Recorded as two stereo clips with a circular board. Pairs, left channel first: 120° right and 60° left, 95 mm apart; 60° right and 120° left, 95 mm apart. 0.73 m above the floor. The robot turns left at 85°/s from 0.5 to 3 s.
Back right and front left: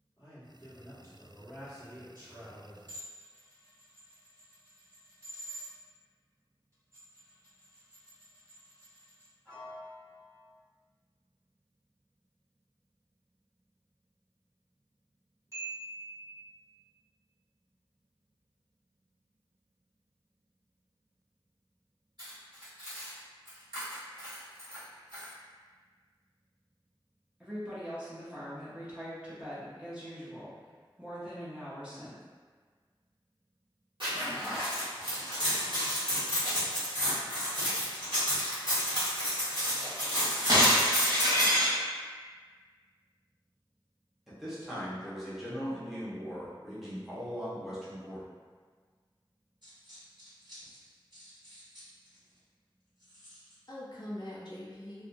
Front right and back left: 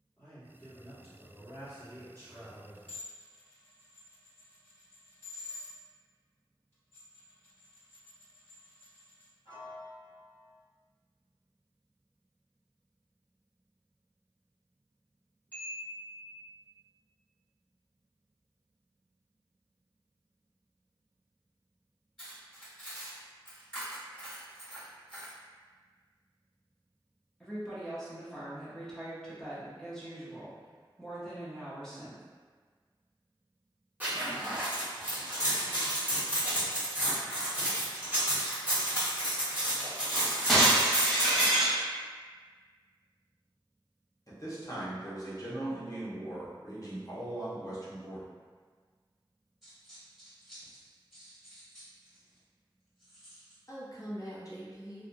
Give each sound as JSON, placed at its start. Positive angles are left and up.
{"t": 0.2, "sound": "a man speaking", "azimuth_deg": -120, "distance_m": 1.5}
{"t": 2.9, "sound": "dishes clattering", "azimuth_deg": 15, "distance_m": 1.2}
{"t": 9.4, "sound": "a piano", "azimuth_deg": -35, "distance_m": 1.1}
{"t": 15.5, "sound": "a chime", "azimuth_deg": 10, "distance_m": 1.1}
{"t": 22.2, "sound": "cutlery clinking", "azimuth_deg": 20, "distance_m": 1.6}
{"t": 27.4, "sound": "a woman speaking", "azimuth_deg": 10, "distance_m": 0.7}
{"t": 34.0, "sound": "a zipper", "azimuth_deg": 50, "distance_m": 1.2}
{"t": 40.5, "sound": "breaking glass", "azimuth_deg": 25, "distance_m": 0.9}
{"t": 44.3, "sound": "a man speaking", "azimuth_deg": -25, "distance_m": 0.8}
{"t": 49.6, "sound": "a dropped coin", "azimuth_deg": 30, "distance_m": 1.8}
{"t": 53.7, "sound": "a woman speaking", "azimuth_deg": -100, "distance_m": 0.7}